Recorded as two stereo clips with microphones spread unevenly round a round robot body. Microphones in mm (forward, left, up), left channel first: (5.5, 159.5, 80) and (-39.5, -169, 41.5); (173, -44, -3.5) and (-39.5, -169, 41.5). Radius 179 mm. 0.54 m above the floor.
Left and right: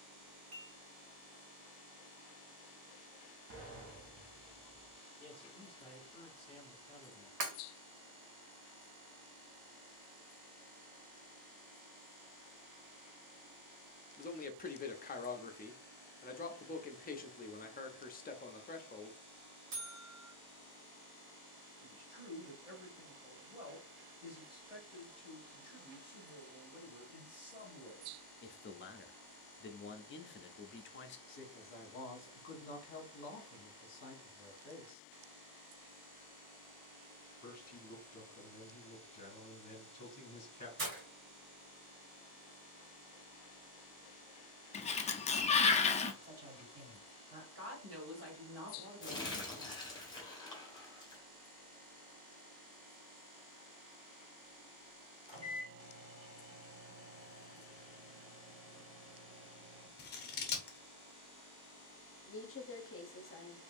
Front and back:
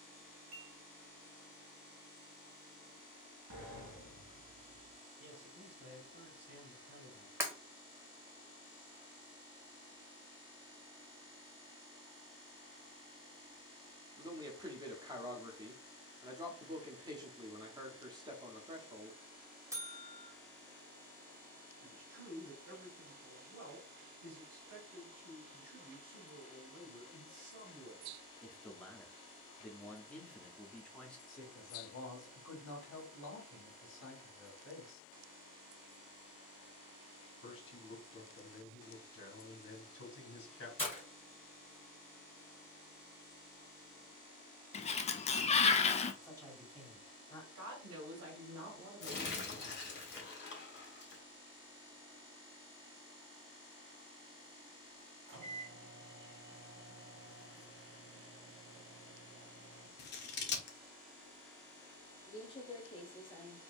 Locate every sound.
0.5 s dishes clattering: 140° right, 2.5 m
3.5 s a sliding door: 145° right, 1.5 m
5.2 s a man speaking: 155° left, 1.8 m
7.4 s breaking glass: 65° right, 1.5 m
14.2 s a man speaking: 130° left, 0.7 m
19.7 s a buzzer: 65° right, 1.4 m
21.8 s a man speaking: 170° right, 2.5 m
28.4 s a man speaking: 85° left, 0.6 m
31.3 s a man speaking: 30° left, 1.4 m
37.4 s a man speaking: 20° left, 2.0 m
40.8 s breaking glass: 40° right, 2 m
44.7 s a sliding door: 15° left, 0.6 m
46.2 s a man speaking: 40° right, 2.5 m
47.5 s a woman speaking: 150° right, 2.5 m
49.0 s crumpling: straight ahead, 1.8 m
55.3 s a microwave: 170° right, 2.0 m
60.0 s scissors: 20° left, 1.0 m
62.2 s a woman speaking: 55° left, 1.1 m